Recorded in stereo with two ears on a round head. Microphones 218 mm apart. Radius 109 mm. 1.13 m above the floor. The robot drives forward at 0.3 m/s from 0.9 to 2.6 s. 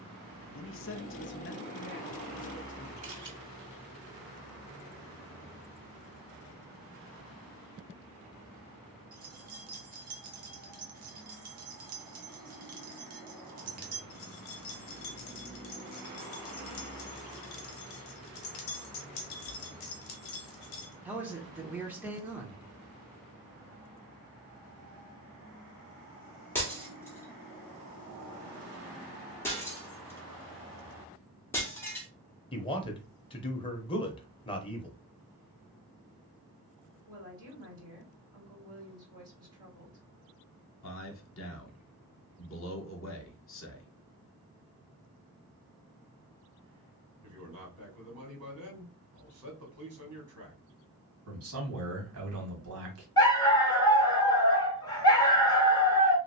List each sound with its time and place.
0.6 s a man speaking: 55° left (ahead or behind), 0.5 m; by 3.0 s 30° left (ahead or behind), 0.8 m
3.0 s a camera shutter: 30° right (ahead or behind), 2.5 m
9.1 s keys jangling: 35° right (ahead or behind), 0.8 m
14.1 s keys jangling: 60° left (ahead or behind), 1.0 m
21.1 s a man speaking: 5° right (ahead or behind), 0.9 m
26.6 s breaking glass: 10° left (ahead or behind), 1.0 m
32.5 s a man speaking: 20° left (ahead or behind), 0.6 m
37.1 s a woman speaking: 20° right (ahead or behind), 2.5 m
40.8 s a man speaking: 55° left (ahead or behind), 1.1 m
47.2 s a man speaking: 65° right (ahead or behind), 1.8 m
51.3 s a man speaking: 60° right (ahead or behind), 1.7 m
53.2 s a dog barking: 15° left (ahead or behind), 0.9 m